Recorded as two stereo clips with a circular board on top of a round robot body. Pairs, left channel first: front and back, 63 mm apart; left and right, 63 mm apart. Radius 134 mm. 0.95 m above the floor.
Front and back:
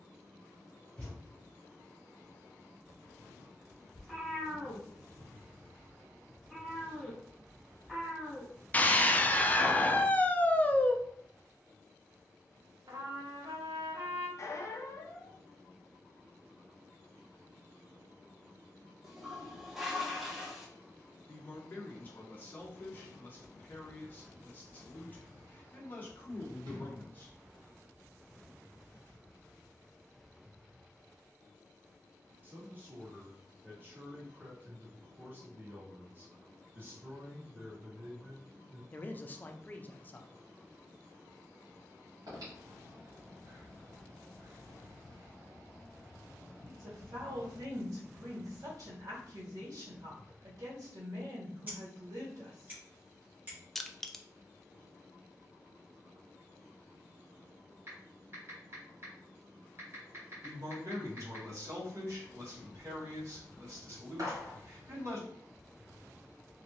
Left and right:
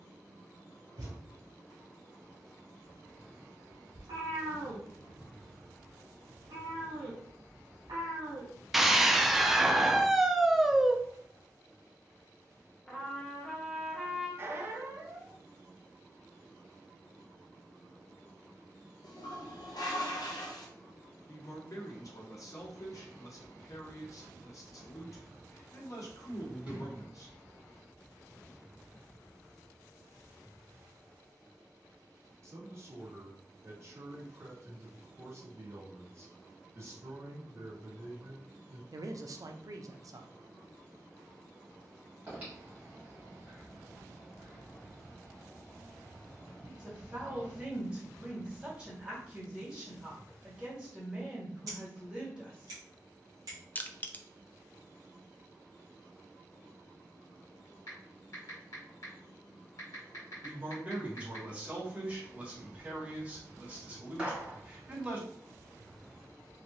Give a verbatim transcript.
Barbarians were less selfish, less imperious, less dissolute, and less cruel than the Romans. Some disorder had surely crept into the course of the elements, destroying their benignant... There is a slight breeze outside. It's a foul thing to bring such an accusation up against a man who has lived us. The barbarians were less selfish, less imperious, less dissolute, and less...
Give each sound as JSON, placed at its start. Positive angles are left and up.
{"t": 1.0, "sound": "a thud", "azimuth_deg": -80, "distance_m": 1.0}
{"t": 4.0, "sound": "a cat meowing", "azimuth_deg": -90, "distance_m": 1.5}
{"t": 8.7, "sound": "a scream", "azimuth_deg": -10, "distance_m": 0.6}
{"t": 12.9, "sound": "a trumpet", "azimuth_deg": 170, "distance_m": 0.9}
{"t": 14.4, "sound": "a squeak", "azimuth_deg": -40, "distance_m": 0.5}
{"t": 19.0, "sound": "a toilet flushing", "azimuth_deg": 95, "distance_m": 0.7}
{"t": 21.3, "sound": "a man speaking", "azimuth_deg": 60, "distance_m": 1.2}
{"t": 26.7, "sound": "an explosion", "azimuth_deg": -160, "distance_m": 1.5}
{"t": 32.4, "sound": "a man speaking", "azimuth_deg": -125, "distance_m": 1.6}
{"t": 38.9, "sound": "a man speaking", "azimuth_deg": -65, "distance_m": 0.5}
{"t": 42.3, "sound": "breathing", "azimuth_deg": -160, "distance_m": 1.4}
{"t": 46.7, "sound": "a woman speaking", "azimuth_deg": -170, "distance_m": 1.9}
{"t": 51.7, "sound": "scissors", "azimuth_deg": -115, "distance_m": 0.9}
{"t": 53.8, "sound": "crushing", "azimuth_deg": 80, "distance_m": 0.6}
{"t": 57.9, "sound": "typing on a keyboard", "azimuth_deg": 130, "distance_m": 1.5}
{"t": 60.4, "sound": "a man speaking", "azimuth_deg": -160, "distance_m": 1.8}
{"t": 64.2, "sound": "a gunshot", "azimuth_deg": -165, "distance_m": 2.0}